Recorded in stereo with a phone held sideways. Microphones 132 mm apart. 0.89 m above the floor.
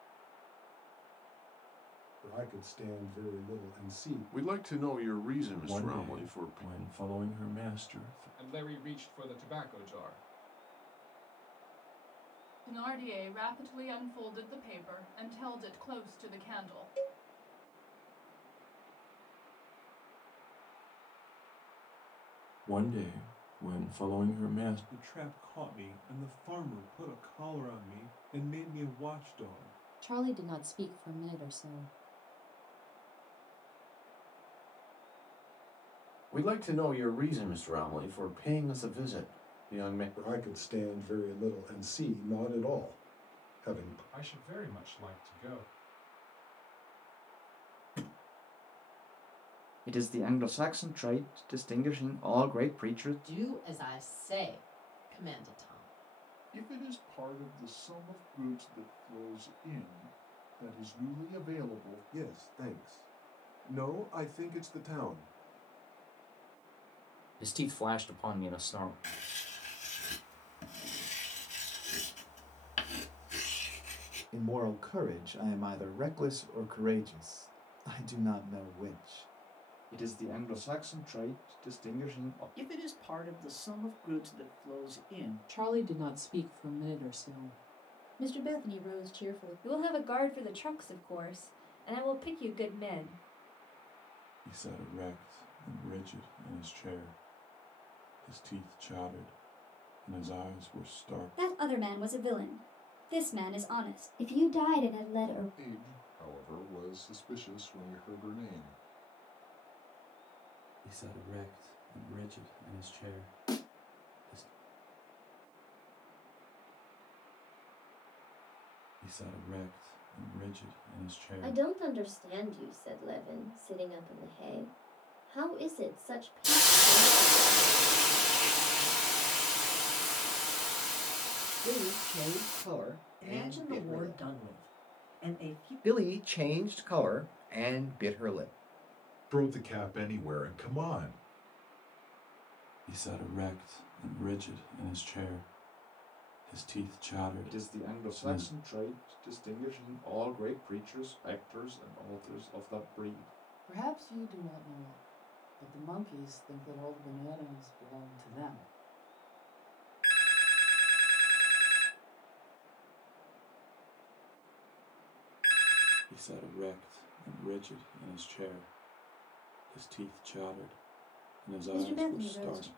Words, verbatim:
But I could stand very little and see. We'd like to know your reason, Mister Romilly, for... when following her master... And Larry reached for the tobacco jar. Thénardier rapidly unfolded the paper and held it close to the candle. One day, when following her master... The trap caught me, and the farmer put a collar on me and made me a watchdog. Charlie did not speak for a minute or so. We'd like to know your reason, Mister Romilly, for paying us a visit. The young man... I could stand very little and see not at all. Having... I should very much like to go. It is the Anglo-Saxon trait distinguishing all great preachers. Do as I say, Commander Tom. If it is part of the sum of goods that flows in, that is newly available... Yes, thanks. No, I think it's the town. His teeth flashed upon me in a snarl. In moral courage, I am either reckless or courageous. I do not know which. It is the Anglo-Saxon trait distinguishing... If it is part of the sum of goods that flows in... Charlie did not speak for a minute or so. Mister Bethany rose cheerfully. We will have a guard for the trucks, of course, and I will pick you good men. He sat erect and rigid in his chair. His teeth chattered, and his eyes were stark. That other man was a villain. This man is honest. If you died and had led a... Age, however, was suspicious when we heard her name. He sat erect and rigid in his chair. His... He sat erect and rigid in his chair. I don't understand you, said Levin, sitting up in the hay. How is it such pain? Billy changed color. Imagine the war done with. And a few... Billy changed color and bit her lip. Throw the cap anywhere and come on. He sat erect and rigid in his chair. His teeth chattered. It is the Anglo-Saxon trait distinguishing all great preachers, actors, and authors of that breed. Perhaps you do not know it, but the monkeys think that all bananas belong to them. He sat erect and rigid in his chair. His teeth chattered, and his eyes were stark.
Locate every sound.
2.2 s a man speaking: 15° right (ahead or behind), 1.2 m
4.3 s a man speaking: 5° right (ahead or behind), 0.5 m
5.7 s a man speaking: 5° right (ahead or behind), 1.4 m
8.4 s a man speaking: 5° left (ahead or behind), 1.5 m
12.7 s a woman speaking: 20° right (ahead or behind), 1.9 m
17.0 s a cowbell: 40° left (ahead or behind), 0.8 m
22.7 s a man speaking: 35° left (ahead or behind), 0.7 m
24.9 s a man speaking: 15° right (ahead or behind), 1.2 m
30.0 s a woman speaking: 35° right (ahead or behind), 0.6 m
36.3 s a man speaking: 15° left (ahead or behind), 1.5 m
40.2 s a man speaking: 20° left (ahead or behind), 1.4 m
44.1 s a man speaking: 25° right (ahead or behind), 2 m
48.0 s a thud: 15° right (ahead or behind), 1.1 m
49.9 s a man speaking: 10° right (ahead or behind), 0.5 m
53.2 s a woman speaking: 20° right (ahead or behind), 2 m
56.5 s a man speaking: 30° right (ahead or behind), 1.2 m
62.1 s a man speaking: 25° right (ahead or behind), 1.1 m
67.4 s a man speaking: 35° left (ahead or behind), 0.6 m
69.0 s writing: 70° left (ahead or behind), 0.7 m
74.3 s a man speaking: 30° right (ahead or behind), 0.7 m
79.9 s a man speaking: centre (ahead or behind), 1.4 m
82.6 s a man speaking: centre (ahead or behind), 0.9 m
85.5 s a woman speaking: 30° right (ahead or behind), 1.3 m
88.2 s a woman speaking: 35° left (ahead or behind), 0.8 m
89.6 s a woman speaking: 40° left (ahead or behind), 1.0 m
94.5 s a man speaking: 5° right (ahead or behind), 1.0 m
101.4 s a woman speaking: 45° right (ahead or behind), 1.2 m
104.2 s a woman speaking: 65° left (ahead or behind), 0.8 m
105.6 s a man speaking: 40° left (ahead or behind), 0.9 m
110.8 s a man speaking: 30° right (ahead or behind), 1.9 m
113.5 s a snare drum: 30° left (ahead or behind), 0.5 m
119.0 s a man speaking: 10° right (ahead or behind), 1.9 m
121.4 s a woman speaking: 55° right (ahead or behind), 1.5 m
126.4 s a hiss: 5° right (ahead or behind), 0.9 m
131.6 s a man speaking: 70° right (ahead or behind), 0.8 m
133.2 s a man speaking: 20° right (ahead or behind), 1.9 m
135.8 s a man speaking: 15° right (ahead or behind), 0.5 m
139.3 s a man speaking: centre (ahead or behind), 1.5 m
142.9 s a man speaking: 30° left (ahead or behind), 1.7 m
147.4 s a man speaking: 30° right (ahead or behind), 1.5 m
153.7 s a woman speaking: 25° left (ahead or behind), 1.0 m
160.0 s a phone ringing: 25° right (ahead or behind), 1.5 m
166.1 s a man speaking: 55° right (ahead or behind), 0.9 m
171.7 s a woman speaking: 5° left (ahead or behind), 1.6 m